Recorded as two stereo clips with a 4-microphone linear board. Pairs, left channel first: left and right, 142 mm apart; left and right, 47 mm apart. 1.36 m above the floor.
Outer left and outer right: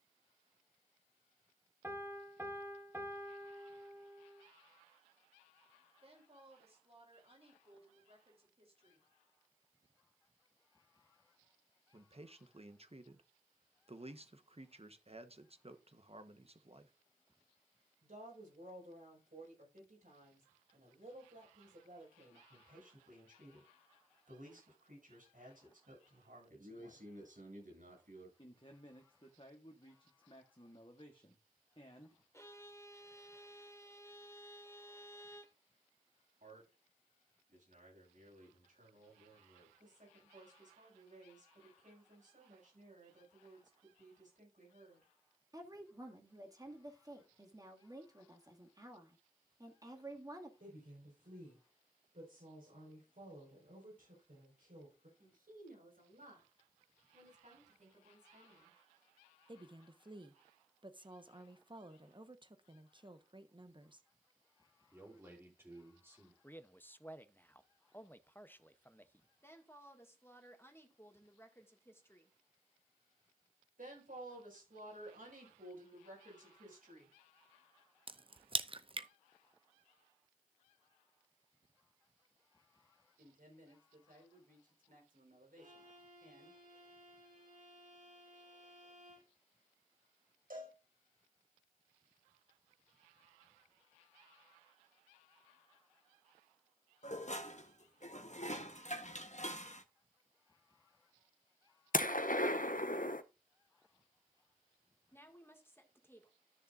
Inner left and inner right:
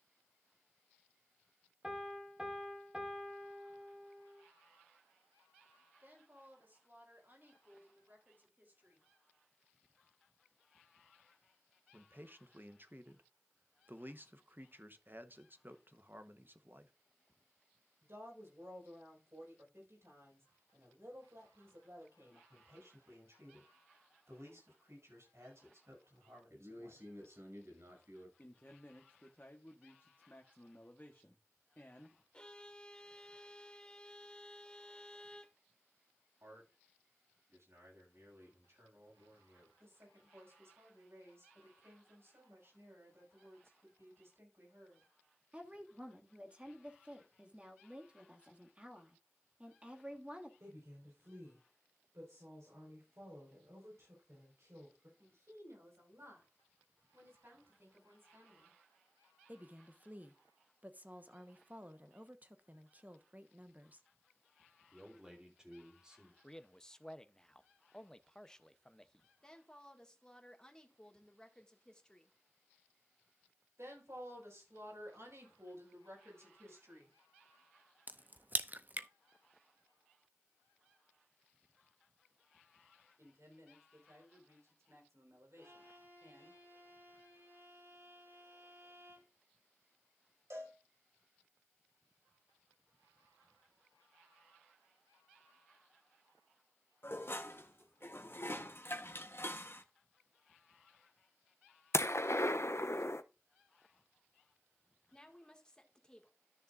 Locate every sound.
1.8 s a piano: 15° right (ahead or behind), 2 m
6.0 s a woman speaking: 45° right (ahead or behind), 3.5 m
11.9 s a man speaking: 45° right (ahead or behind), 1.0 m
18.0 s a woman speaking: 75° right (ahead or behind), 5 m
22.5 s a man speaking: 75° right (ahead or behind), 8.5 m
26.5 s a man speaking: 70° right (ahead or behind), 7.5 m
28.4 s a man speaking: 40° left (ahead or behind), 1.2 m
32.3 s a violin: 20° left (ahead or behind), 1.1 m
36.4 s a man speaking: 80° right, 7.5 m
39.8 s a woman speaking: 65° right (ahead or behind), 7 m
45.5 s a woman speaking: 25° right (ahead or behind), 2 m
50.6 s a woman speaking: 85° right, 5 m
55.2 s a woman speaking: 80° right, 5 m
57.1 s a woman speaking: 60° right (ahead or behind), 6.5 m
59.5 s a woman speaking: 35° right (ahead or behind), 1.1 m
64.9 s a man speaking: 15° right (ahead or behind), 3 m
66.4 s a man speaking: 15° left (ahead or behind), 0.7 m
69.4 s a woman speaking: 15° left (ahead or behind), 1.9 m
73.8 s a woman speaking: 75° right (ahead or behind), 6 m
78.1 s a crack: 40° right (ahead or behind), 0.6 m
83.2 s a man speaking: 80° right, 4 m
85.6 s a violin: 70° right (ahead or behind), 8 m
90.5 s a cowbell: 75° right (ahead or behind), 5.5 m
97.0 s dishes clattering: 55° left (ahead or behind), 1.0 m
101.9 s a gunshot: 75° left (ahead or behind), 0.7 m
105.1 s a woman speaking: 15° left (ahead or behind), 2.0 m